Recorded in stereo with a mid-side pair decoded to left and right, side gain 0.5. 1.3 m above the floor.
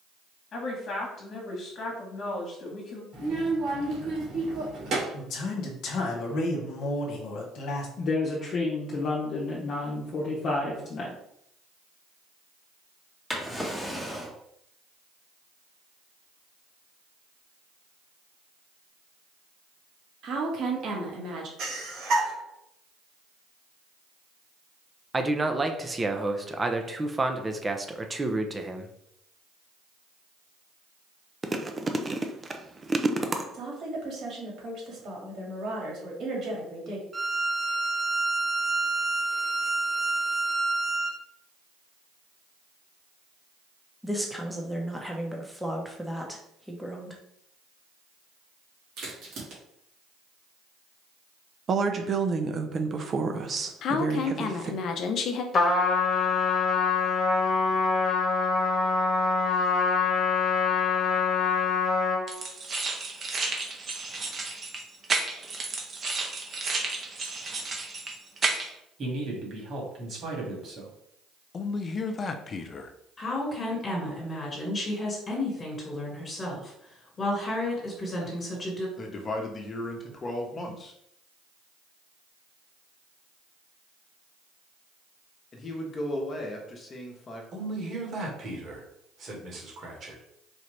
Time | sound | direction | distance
0.5 | a woman speaking | 50° left | 1.4 m
3.1 | a child speaking | 60° right | 2 m
5.1 | a man speaking | 70° left | 1.1 m
8.0 | a woman speaking | 55° left | 0.9 m
13.3 | a drawer | 5° left | 1.1 m
20.2 | a woman speaking | 60° right | 1.6 m
21.6 | breathing | 70° right | 1.8 m
25.1 | a man speaking | 20° right | 0.7 m
31.4 | chewing | 25° right | 0.6 m
33.5 | a woman speaking | 50° right | 2 m
37.1 | a violin | 25° right | 0.6 m
44.0 | a woman speaking | straight ahead | 1.0 m
49.0 | a crack | 65° right | 2 m
51.7 | a woman speaking | 40° right | 0.7 m
53.8 | a woman speaking | 60° left | 0.7 m
55.5 | a trumpet | 50° left | 1.3 m
62.3 | keys jangling | 35° right | 1.0 m
69.0 | a man speaking | 45° right | 2 m
71.5 | a man speaking | 40° left | 0.6 m
73.2 | a woman speaking | 40° left | 1.7 m
79.0 | a man speaking | 40° left | 1.1 m
85.5 | a man speaking | 40° left | 1.1 m
87.5 | a man speaking | 50° right | 1.9 m